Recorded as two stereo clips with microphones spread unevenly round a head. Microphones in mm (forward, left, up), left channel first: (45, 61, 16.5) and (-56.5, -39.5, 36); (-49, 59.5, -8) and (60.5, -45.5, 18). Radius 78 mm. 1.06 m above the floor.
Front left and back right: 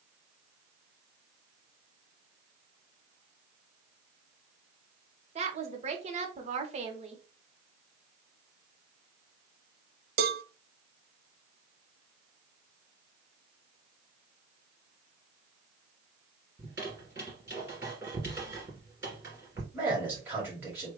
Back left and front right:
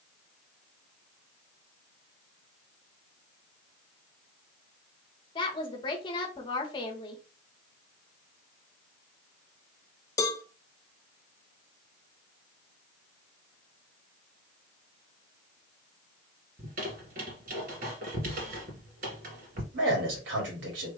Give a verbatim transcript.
That was the breaking up of our family. Man, there's a contradiction.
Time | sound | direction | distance
5.3 | a woman speaking | 175° right | 1.0 m
10.2 | a cowbell | 155° right | 0.5 m
16.6 | a squeak | 65° right | 2 m
19.7 | a man speaking | 60° right | 2 m